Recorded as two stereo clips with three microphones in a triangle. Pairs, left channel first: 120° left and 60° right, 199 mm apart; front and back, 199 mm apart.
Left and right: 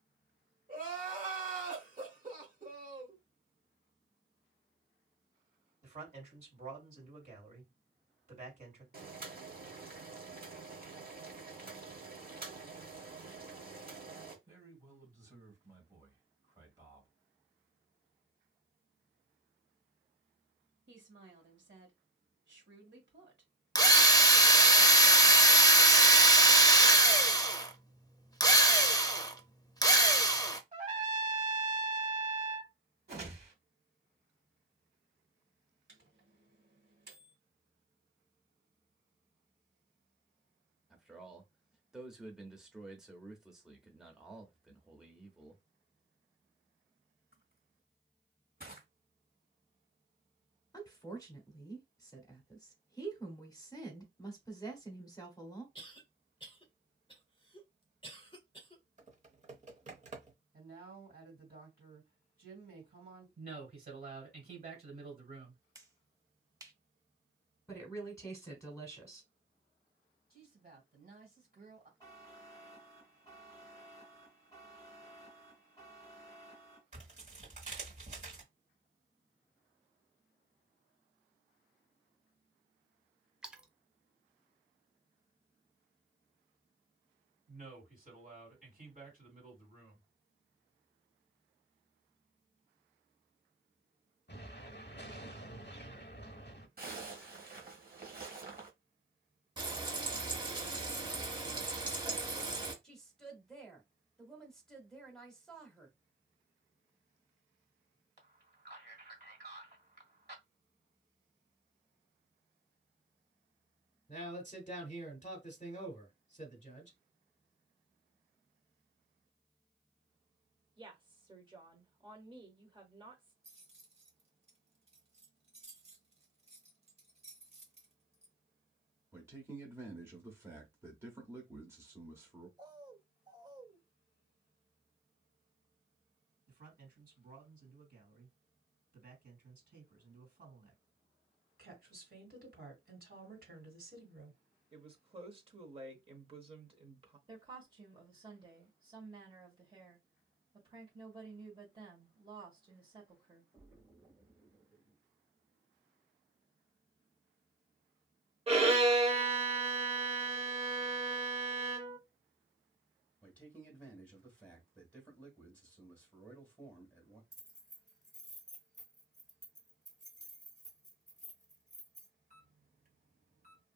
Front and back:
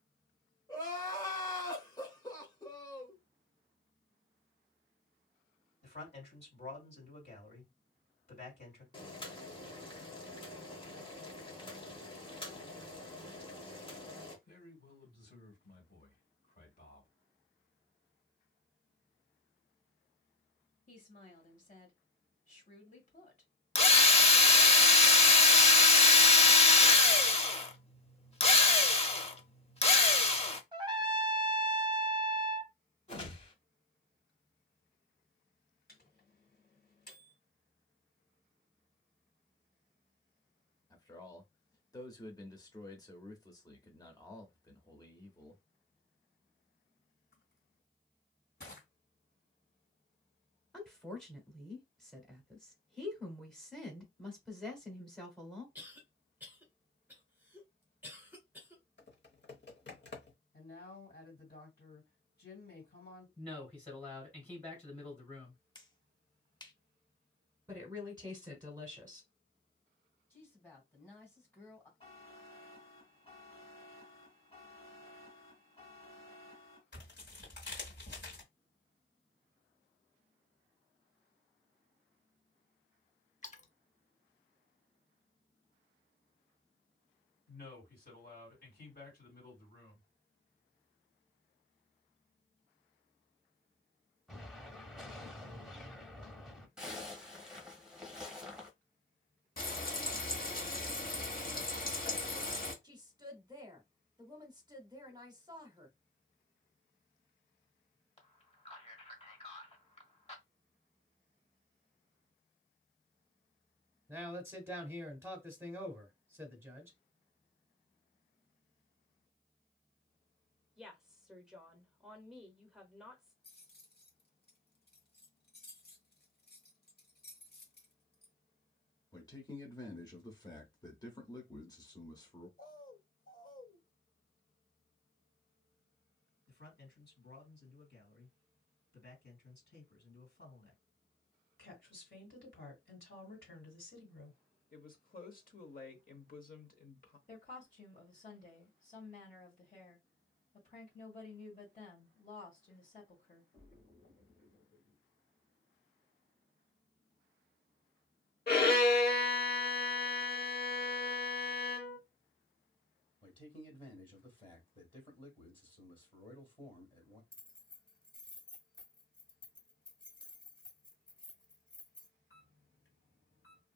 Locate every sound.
0.7 s crying: 60° right, 1.2 m
5.8 s a man speaking: 25° right, 2.5 m
8.9 s boiling: 55° right, 1.0 m
14.5 s a man speaking: 10° left, 2 m
20.9 s a woman speaking: 50° right, 1.5 m
23.8 s a drill: 50° left, 0.5 m
30.7 s a trumpet: 110° right, 0.7 m
33.1 s a whoosh: 45° right, 1.8 m
35.9 s a microwave: 35° right, 1.8 m
40.9 s a man speaking: 25° left, 0.8 m
47.3 s crushing: 30° right, 2.5 m
50.7 s a woman speaking: 85° left, 1.2 m
55.8 s a cough: 110° left, 1.5 m
59.0 s typing on a keyboard: 10° right, 0.9 m
60.5 s a man speaking: 25° right, 2.5 m
63.4 s a man speaking: 85° right, 1.8 m
65.8 s a finger snap: 20° right, 0.6 m
67.7 s a woman speaking: 160° left, 1.4 m
70.3 s a woman speaking: 80° right, 2 m
72.0 s a buzzer: 50° left, 1.3 m
76.9 s tearing paper: 15° right, 1.9 m
83.4 s a splash: 25° left, 0.6 m
87.5 s a man speaking: 25° right, 2.5 m
94.3 s an explosion: 90° left, 0.6 m
96.8 s a zipper: 95° right, 1.0 m
99.6 s frying: straight ahead, 1.0 m
102.8 s a woman speaking: 160° right, 1.0 m
108.2 s a man speaking: 55° right, 1.5 m
114.1 s a man speaking: 110° left, 0.9 m
120.8 s a woman speaking: 95° right, 0.9 m
123.4 s keys jangling: 10° right, 0.9 m
129.1 s a man speaking: 10° right, 1.0 m
132.6 s a bird: straight ahead, 0.7 m
136.5 s a man speaking: 25° right, 2.5 m
141.6 s a woman speaking: 25° right, 2 m
144.7 s a woman speaking: 10° right, 1.0 m
147.3 s a woman speaking: 10° right, 1.5 m
153.5 s a splash: 15° left, 1.4 m
158.5 s a violin: 5° right, 0.7 m
163.2 s a man speaking: 40° left, 1.3 m
167.3 s keys jangling: 85° left, 0.9 m
172.3 s a camera shutter: 15° right, 1.7 m